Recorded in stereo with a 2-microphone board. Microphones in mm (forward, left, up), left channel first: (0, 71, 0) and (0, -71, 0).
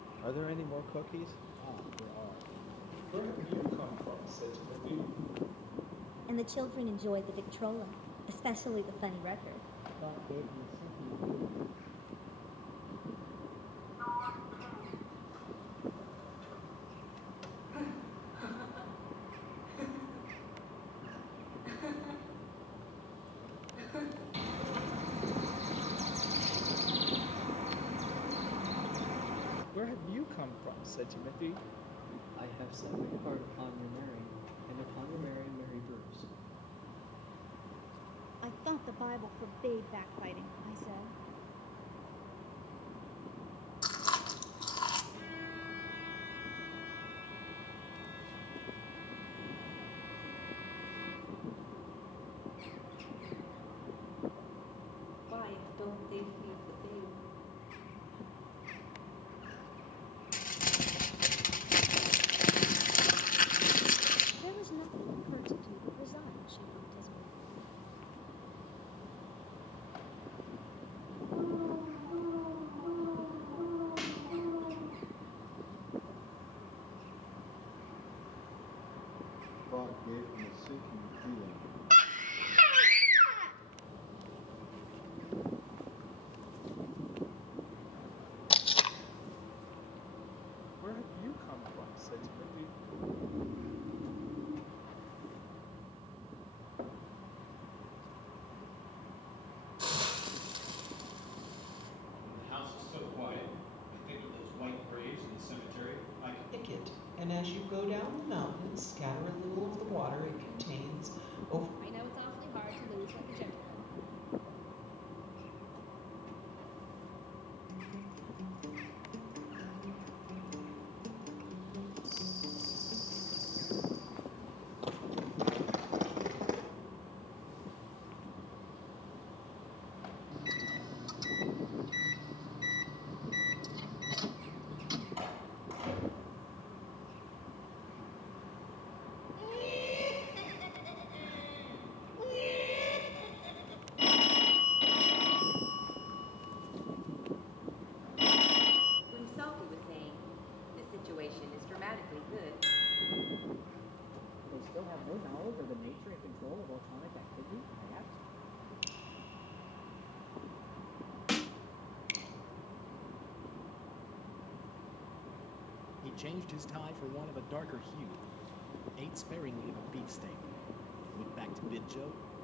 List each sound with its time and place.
0.2 s a man speaking: 35° left (ahead or behind), 0.8 m; by 2.5 s 75° left (ahead or behind), 1.5 m
3.1 s a woman speaking: 55° right (ahead or behind), 7 m
6.3 s a woman speaking: 40° right (ahead or behind), 1.3 m
9.9 s a man speaking: 65° right (ahead or behind), 1.1 m
14.0 s a sliding door: centre (ahead or behind), 2.5 m
17.7 s laughter: 10° right (ahead or behind), 7 m
24.3 s a bird: 50° right (ahead or behind), 1.0 m
29.7 s a woman speaking: 75° left (ahead or behind), 0.9 m
32.4 s a man speaking: 55° right (ahead or behind), 3 m
38.4 s a woman speaking: 60° right (ahead or behind), 0.7 m
43.8 s chewing: 35° left (ahead or behind), 1.2 m
45.1 s a violin: 15° right (ahead or behind), 4 m
55.3 s a woman speaking: 40° left (ahead or behind), 3 m
60.3 s crumpling: 75° left (ahead or behind), 0.9 m
64.4 s a woman speaking: 35° left (ahead or behind), 1.0 m
71.3 s an alarm: 60° right (ahead or behind), 2.5 m
74.0 s a snare drum: centre (ahead or behind), 4.5 m
79.5 s a man speaking: 25° left (ahead or behind), 2 m
81.9 s a scream: 65° right (ahead or behind), 0.8 m
88.5 s tape being pulled: 40° left (ahead or behind), 0.7 m
90.8 s a woman speaking: 20° left (ahead or behind), 1.5 m
92.9 s snoring: 55° right (ahead or behind), 3.5 m
96.8 s knocking: 70° right (ahead or behind), 1.8 m
99.8 s a hiss: 35° right (ahead or behind), 3 m
102.2 s a man speaking: 70° right (ahead or behind), 8 m
106.5 s a woman speaking: 55° right (ahead or behind), 5.5 m
111.8 s a woman speaking: 65° right (ahead or behind), 1.8 m
117.7 s a guitar: 70° right (ahead or behind), 0.8 m
122.0 s a bell: 50° right (ahead or behind), 8.5 m
124.8 s running footsteps: 45° right (ahead or behind), 3 m; by 126.6 s 70° right (ahead or behind), 4 m
130.3 s a microwave: 30° right (ahead or behind), 0.9 m
135.2 s a door slam: 45° right (ahead or behind), 10 m
139.4 s laughter: 60° left (ahead or behind), 1.7 m
144.0 s a phone ringing: 50° left (ahead or behind), 0.8 m
149.1 s a woman speaking: 10° right (ahead or behind), 3 m
152.6 s a chime: 45° right (ahead or behind), 0.7 m
154.5 s a man speaking: 30° right (ahead or behind), 1.7 m
158.8 s dripping: 15° right (ahead or behind), 1.2 m
161.3 s a snare drum: centre (ahead or behind), 1.0 m
166.0 s a man speaking: 5° right (ahead or behind), 1.2 m